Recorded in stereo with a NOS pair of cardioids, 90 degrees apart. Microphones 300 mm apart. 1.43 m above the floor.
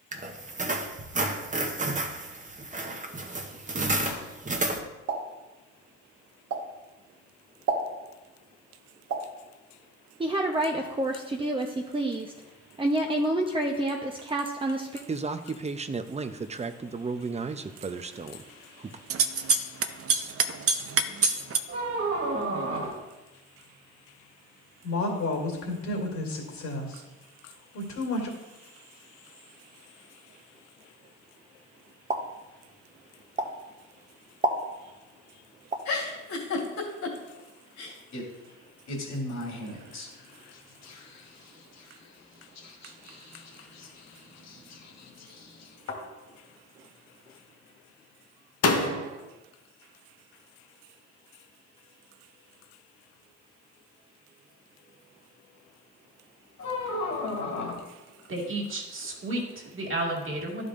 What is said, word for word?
He had a right, of course, to do as he pleased, and yet a momentary damp is cast on the spirit. His occupation at length attracted the roving eyes of Featherstone, who... Mogwai was content with his success, or too much. it, it's in my hands. They each squeaked the alligator when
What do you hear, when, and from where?
0.1 s a squeak: 25° right, 1.0 m
5.1 s a pop: 70° right, 1.5 m
10.2 s a woman speaking: 15° right, 0.6 m
15.1 s a man speaking: 20° right, 0.5 m
19.1 s scissors: 50° right, 0.5 m
21.7 s a squeak: 50° right, 1.9 m
24.8 s a woman speaking: 65° left, 2.5 m
32.1 s a pop: 25° right, 0.8 m
35.9 s a giggle: 65° left, 3 m
38.1 s a man speaking: 65° left, 3 m
40.5 s whispering: 60° left, 1.6 m
45.9 s a thud: 60° left, 2.5 m
48.6 s a door slam: 55° left, 0.7 m
56.6 s a squeak: 60° left, 2.5 m
58.3 s a woman speaking: 40° right, 2 m